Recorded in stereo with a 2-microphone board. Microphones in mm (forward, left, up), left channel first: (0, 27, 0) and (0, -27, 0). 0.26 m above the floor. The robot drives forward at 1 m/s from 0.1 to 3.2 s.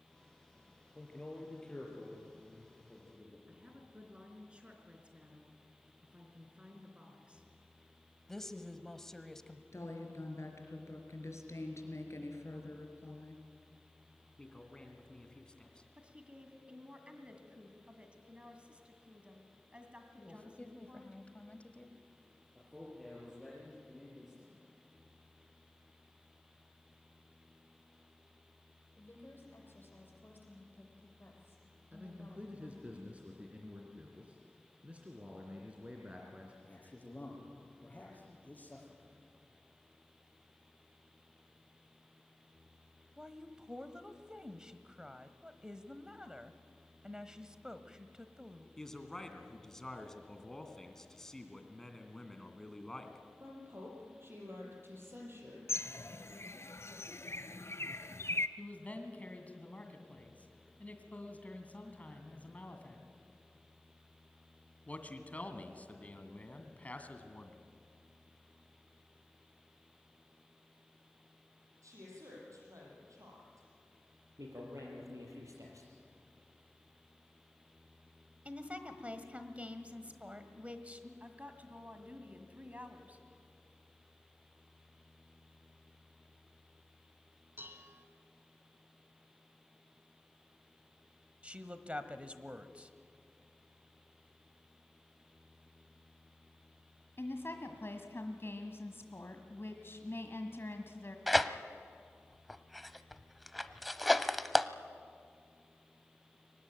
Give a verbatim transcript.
One can only be careful. I have a good line in shortbreads, madam, if I can find the box. This is his most serious complaint. Dolly had gone back to her book and disdained to make any further reply. Miko ran with me a few steps. But he gave a more eminent proof of it in our sister kingdom, as Doctor Well, Johnson forgive me for having commented it. I hope there was ready to make this. The Vicar's exercise forced him to take deep breaths. Having completed his business with the inward pupils, Mister Waller made his way back west. Perhaps she's alone. Perhaps he is suffering. Why, you poor little thing, she cried. What is the matter? And as she spoke, she took the loop. He is a writer who desires above all things to see what men and women are really like. From Pope, she learned to censure. He was then carried to the marketplace and exposed during some time as a malefactor. What you tell me, said the young man, passes wonder. She asserts cleverly taught. Miko ran with me a few steps. In the second place come games and sport, which... I've got to go on duty in three hours. She looked up at his words. In the second place come games and sport, which may enter into their...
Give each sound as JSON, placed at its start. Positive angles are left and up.
{"t": 0.9, "sound": "a man speaking", "side_deg": 15, "distance_m": 4.5}
{"t": 3.5, "sound": "a woman speaking", "side_deg": -20, "distance_m": 4.0}
{"t": 8.3, "sound": "a woman speaking", "side_deg": 5, "distance_m": 1.2}
{"t": 9.7, "sound": "a woman speaking", "side_deg": 60, "distance_m": 4.0}
{"t": 14.4, "sound": "a man speaking", "side_deg": 15, "distance_m": 2.5}
{"t": 16.0, "sound": "a woman speaking", "side_deg": -20, "distance_m": 1.8}
{"t": 20.2, "sound": "a woman speaking", "side_deg": 25, "distance_m": 1.5}
{"t": 22.6, "sound": "a man speaking", "side_deg": 0, "distance_m": 6.0}
{"t": 29.0, "sound": "a woman speaking", "side_deg": 40, "distance_m": 7.5}
{"t": 31.9, "sound": "a man speaking", "side_deg": -20, "distance_m": 2.5}
{"t": 36.6, "sound": "a man speaking", "side_deg": 25, "distance_m": 7.0}
{"t": 43.2, "sound": "a woman speaking", "side_deg": -15, "distance_m": 1.0}
{"t": 48.8, "sound": "a man speaking", "side_deg": 10, "distance_m": 2.5}
{"t": 53.4, "sound": "a woman speaking", "side_deg": -45, "distance_m": 6.5}
{"t": 55.7, "sound": "a bird", "side_deg": 60, "distance_m": 0.8}
{"t": 58.6, "sound": "a man speaking", "side_deg": 25, "distance_m": 2.5}
{"t": 64.9, "sound": "a man speaking", "side_deg": 25, "distance_m": 2.0}
{"t": 71.8, "sound": "a woman speaking", "side_deg": -75, "distance_m": 7.5}
{"t": 74.4, "sound": "a man speaking", "side_deg": -75, "distance_m": 6.0}
{"t": 78.5, "sound": "a woman speaking", "side_deg": -25, "distance_m": 1.6}
{"t": 81.2, "sound": "a woman speaking", "side_deg": -25, "distance_m": 2.0}
{"t": 87.6, "sound": "dishes clattering", "side_deg": -40, "distance_m": 2.0}
{"t": 91.4, "sound": "a woman speaking", "side_deg": -20, "distance_m": 1.0}
{"t": 97.2, "sound": "a woman speaking", "side_deg": 50, "distance_m": 1.4}
{"t": 101.3, "sound": "tearing paper", "side_deg": 0, "distance_m": 0.7}